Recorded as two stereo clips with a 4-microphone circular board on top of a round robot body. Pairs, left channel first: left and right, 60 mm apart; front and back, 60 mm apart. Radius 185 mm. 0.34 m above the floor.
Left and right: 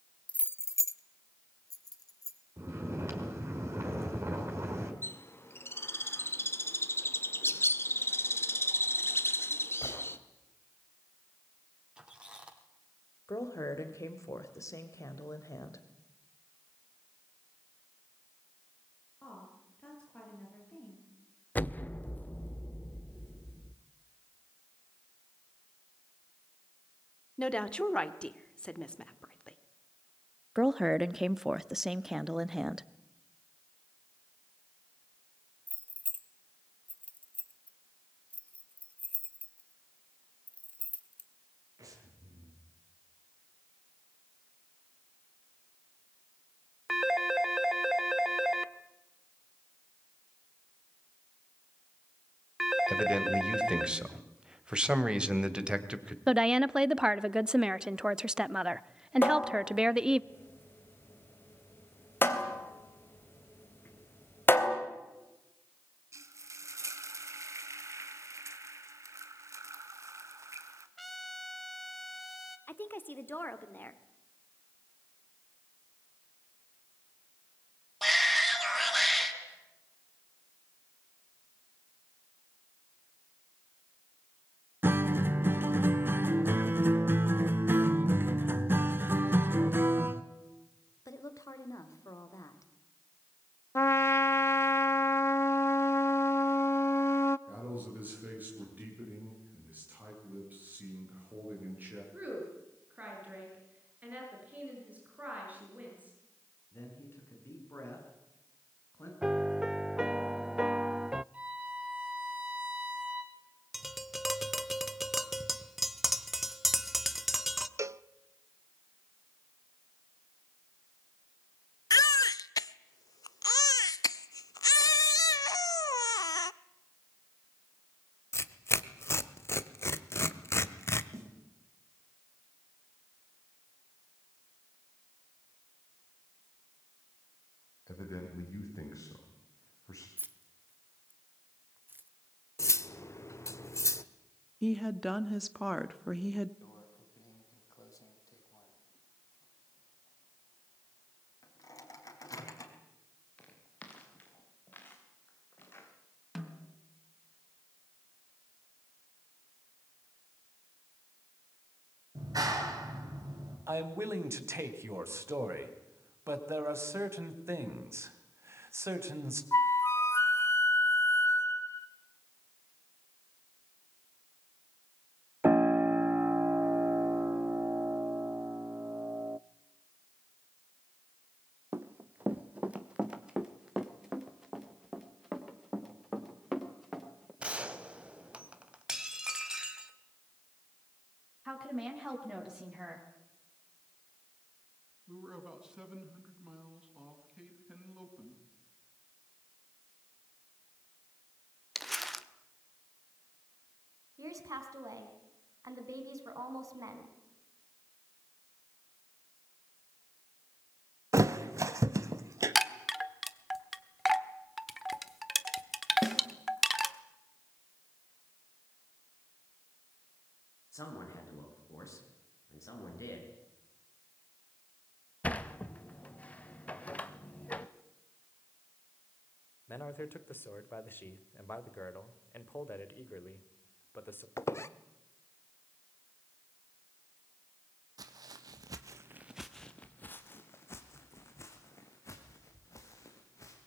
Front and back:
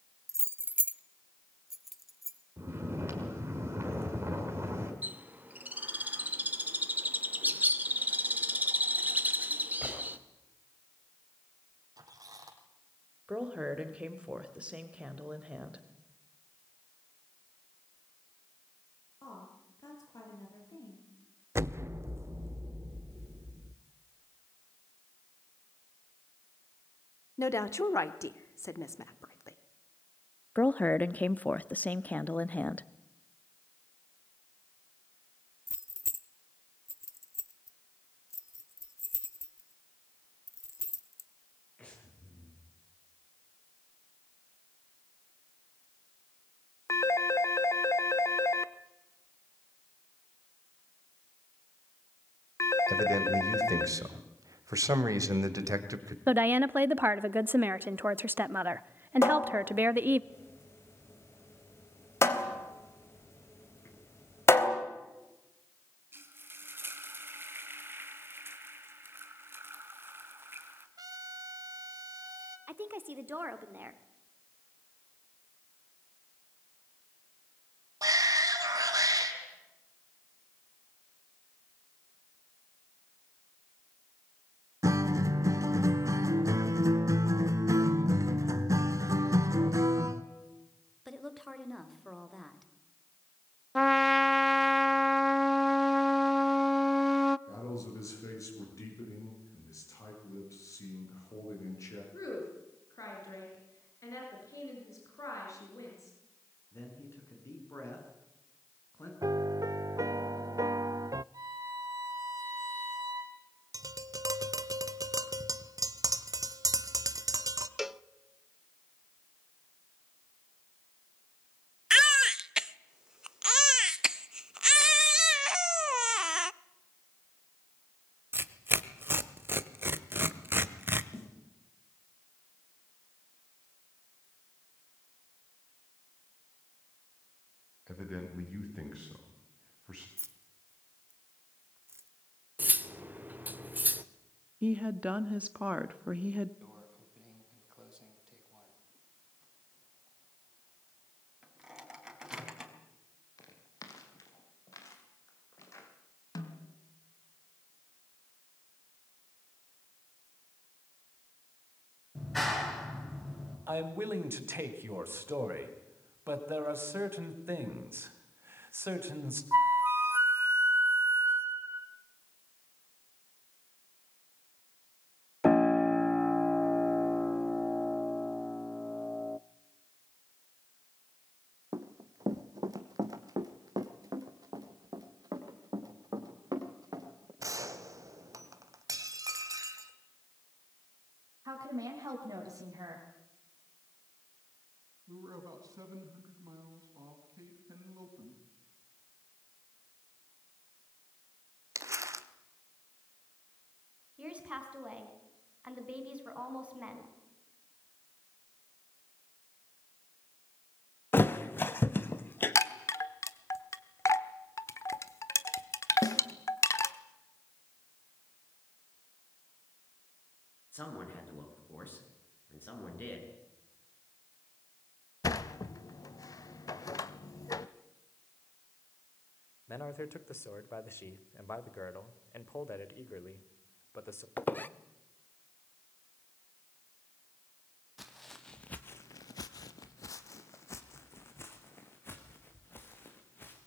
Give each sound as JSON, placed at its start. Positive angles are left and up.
{"t": 0.3, "sound": "keys jangling", "azimuth_deg": 160, "distance_m": 0.8}
{"t": 2.6, "sound": "snoring", "azimuth_deg": -130, "distance_m": 5.5}
{"t": 5.0, "sound": "a bird", "azimuth_deg": 125, "distance_m": 2.5}
{"t": 9.8, "sound": "a gunshot", "azimuth_deg": 100, "distance_m": 6.5}
{"t": 12.0, "sound": "a squeak", "azimuth_deg": -165, "distance_m": 4.0}
{"t": 13.3, "sound": "a woman speaking", "azimuth_deg": 110, "distance_m": 2.5}
{"t": 19.2, "sound": "a woman speaking", "azimuth_deg": 20, "distance_m": 9.5}
{"t": 21.6, "sound": "an explosion", "azimuth_deg": 150, "distance_m": 1.5}
{"t": 27.4, "sound": "a woman speaking", "azimuth_deg": 20, "distance_m": 1.4}
{"t": 30.6, "sound": "a woman speaking", "azimuth_deg": -15, "distance_m": 0.8}
{"t": 35.7, "sound": "keys jangling", "azimuth_deg": 25, "distance_m": 1.6}
{"t": 41.8, "sound": "breathing", "azimuth_deg": -70, "distance_m": 6.5}
{"t": 46.9, "sound": "a phone ringing", "azimuth_deg": -10, "distance_m": 1.1}
{"t": 52.9, "sound": "a man speaking", "azimuth_deg": -165, "distance_m": 2.5}
{"t": 56.3, "sound": "a woman speaking", "azimuth_deg": -160, "distance_m": 1.0}
{"t": 59.2, "sound": "a cupboard door", "azimuth_deg": 40, "distance_m": 3.5}
{"t": 66.1, "sound": "frying", "azimuth_deg": -125, "distance_m": 1.7}
{"t": 71.0, "sound": "a trumpet", "azimuth_deg": 180, "distance_m": 1.9}
{"t": 72.7, "sound": "a woman speaking", "azimuth_deg": 140, "distance_m": 2.0}
{"t": 78.0, "sound": "a shout", "azimuth_deg": 180, "distance_m": 4.5}
{"t": 84.8, "sound": "a guitar", "azimuth_deg": -145, "distance_m": 1.0}
{"t": 91.0, "sound": "a woman speaking", "azimuth_deg": 90, "distance_m": 2.5}
{"t": 93.8, "sound": "a trumpet", "azimuth_deg": 90, "distance_m": 0.9}
{"t": 97.5, "sound": "a man speaking", "azimuth_deg": -30, "distance_m": 10.0}
{"t": 102.1, "sound": "a woman speaking", "azimuth_deg": -25, "distance_m": 8.0}
{"t": 106.7, "sound": "a man speaking", "azimuth_deg": 40, "distance_m": 7.5}
{"t": 109.2, "sound": "a piano", "azimuth_deg": -165, "distance_m": 0.5}
{"t": 111.3, "sound": "a violin", "azimuth_deg": -160, "distance_m": 7.0}
{"t": 113.7, "sound": "tapping", "azimuth_deg": -175, "distance_m": 1.2}
{"t": 117.8, "sound": "a cowbell", "azimuth_deg": -95, "distance_m": 1.0}
{"t": 121.9, "sound": "a baby crying", "azimuth_deg": 100, "distance_m": 0.5}
{"t": 128.3, "sound": "tearing paper", "azimuth_deg": 130, "distance_m": 1.4}
{"t": 131.1, "sound": "a snare drum", "azimuth_deg": -50, "distance_m": 9.5}
{"t": 137.9, "sound": "a man speaking", "azimuth_deg": 85, "distance_m": 4.5}
{"t": 140.2, "sound": "keys jangling", "azimuth_deg": -145, "distance_m": 1.7}
{"t": 142.6, "sound": "cutlery clinking", "azimuth_deg": 125, "distance_m": 1.3}
{"t": 144.6, "sound": "a woman speaking", "azimuth_deg": -175, "distance_m": 1.4}
{"t": 146.6, "sound": "a microwave", "azimuth_deg": 100, "distance_m": 4.0}
{"t": 153.4, "sound": "footsteps", "azimuth_deg": 20, "distance_m": 5.5}
{"t": 156.3, "sound": "a snare drum", "azimuth_deg": -5, "distance_m": 3.0}
{"t": 162.2, "sound": "a clap", "azimuth_deg": -85, "distance_m": 5.5}
{"t": 163.7, "sound": "a man speaking", "azimuth_deg": -130, "distance_m": 3.0}
{"t": 169.5, "sound": "a flute", "azimuth_deg": 135, "distance_m": 1.4}
{"t": 175.4, "sound": "a piano", "azimuth_deg": -80, "distance_m": 0.9}
{"t": 181.7, "sound": "running footsteps", "azimuth_deg": -140, "distance_m": 0.9}
{"t": 187.4, "sound": "a gunshot", "azimuth_deg": -160, "distance_m": 2.0}
{"t": 188.9, "sound": "dishes clattering", "azimuth_deg": -170, "distance_m": 2.5}
{"t": 191.4, "sound": "a woman speaking", "azimuth_deg": -170, "distance_m": 4.0}
{"t": 195.1, "sound": "a man speaking", "azimuth_deg": -170, "distance_m": 5.0}
{"t": 201.8, "sound": "crumpling", "azimuth_deg": 180, "distance_m": 2.0}
{"t": 204.2, "sound": "a woman speaking", "azimuth_deg": -110, "distance_m": 3.5}
{"t": 211.1, "sound": "a thud", "azimuth_deg": -55, "distance_m": 1.0}
{"t": 212.6, "sound": "a chime", "azimuth_deg": 0, "distance_m": 1.5}
{"t": 216.0, "sound": "a snare drum", "azimuth_deg": -5, "distance_m": 1.7}
{"t": 220.7, "sound": "a man speaking", "azimuth_deg": 55, "distance_m": 7.5}
{"t": 225.2, "sound": "a sliding door", "azimuth_deg": 20, "distance_m": 0.8}
{"t": 229.7, "sound": "a man speaking", "azimuth_deg": 40, "distance_m": 2.0}
{"t": 234.4, "sound": "a squeak", "azimuth_deg": 55, "distance_m": 1.2}
{"t": 238.0, "sound": "footsteps", "azimuth_deg": -90, "distance_m": 1.5}